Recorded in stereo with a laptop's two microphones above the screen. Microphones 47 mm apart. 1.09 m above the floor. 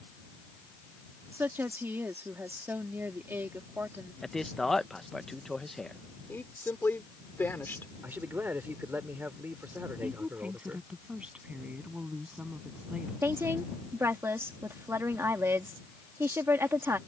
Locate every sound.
1.3 s a woman speaking: 50° right (ahead or behind)
4.2 s a man speaking: 5° left (ahead or behind)
6.3 s a woman speaking: 50° left (ahead or behind)
8.0 s a man speaking: 45° right (ahead or behind)
10.0 s a woman speaking: 25° right (ahead or behind)
13.2 s a woman speaking: 70° right (ahead or behind)